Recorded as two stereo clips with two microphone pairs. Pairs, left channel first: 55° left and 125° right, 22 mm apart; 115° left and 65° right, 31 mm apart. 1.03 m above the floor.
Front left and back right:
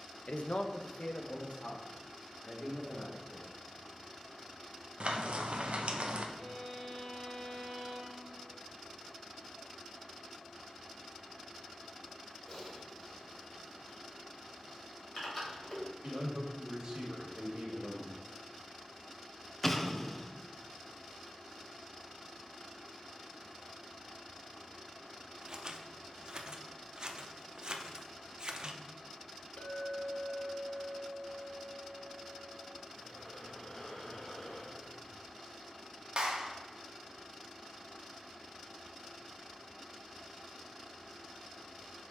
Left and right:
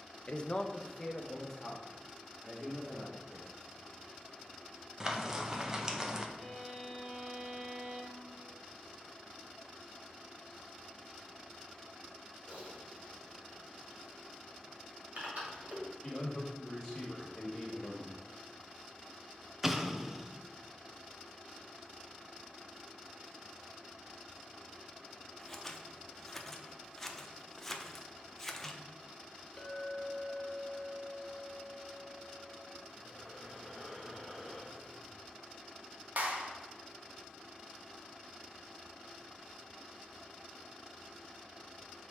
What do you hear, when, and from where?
0.3 s a man speaking: 65° left, 0.5 m; by 3.6 s 30° left, 2.5 m
5.0 s frying: 130° right, 0.7 m
6.4 s a violin: straight ahead, 2 m
12.5 s typing on a keyboard: 30° right, 2.5 m
16.0 s a man speaking: 170° right, 1.9 m
19.6 s an explosion: 5° right, 0.6 m
25.4 s scissors: 165° right, 0.6 m
29.6 s a clink: 50° left, 0.8 m
32.9 s breathing: straight ahead, 1.6 m
36.2 s a clap: 85° right, 1.0 m